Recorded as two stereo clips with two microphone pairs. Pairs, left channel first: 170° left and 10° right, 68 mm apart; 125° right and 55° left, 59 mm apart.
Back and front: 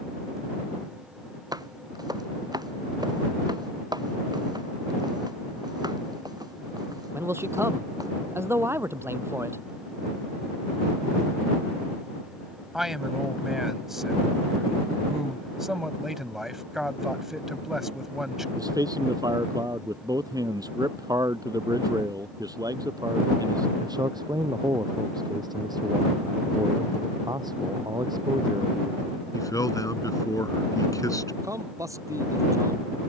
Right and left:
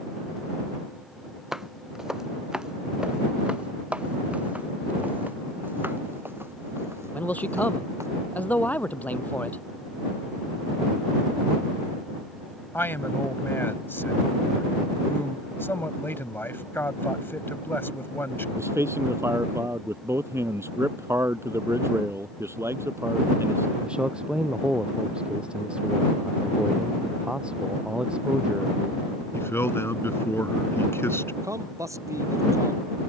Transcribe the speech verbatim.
When will she come? As though I were to blame for it. I am an old man, said Thor, who, somewhat late in life, God thought fit to bless with one child. He was facing the fire cloud with both hands gripped hard to the bridge rail, his legs apart, and his... I shall explain the whole of Hope's case to Mister Warlock, avoiding, if possible, all exposure of you. He fell down before her. He kissed her. Come, Busky little Tom.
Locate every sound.
1.5 s footsteps: 25° right; by 8.1 s 20° left
7.1 s a man speaking: 60° right
12.7 s a man speaking: 95° right
18.6 s a man speaking: 15° left
23.8 s a man speaking: 15° right
29.3 s a man speaking: 165° right
31.4 s a man speaking: 30° left